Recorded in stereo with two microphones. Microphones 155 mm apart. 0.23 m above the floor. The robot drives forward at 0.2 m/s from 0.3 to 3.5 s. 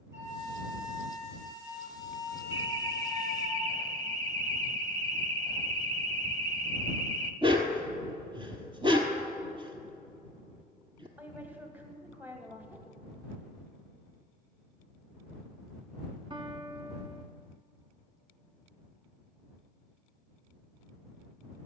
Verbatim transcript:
Are you ready for a cool choir melodic?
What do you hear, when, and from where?
0.1 s a flute: 20° right (ahead or behind), 4 m
2.5 s an alarm: 25° left (ahead or behind), 0.7 m
7.4 s a dog barking: 30° right (ahead or behind), 1.3 m
11.2 s a woman speaking: 10° right (ahead or behind), 0.9 m
16.3 s a piano: 35° right (ahead or behind), 0.7 m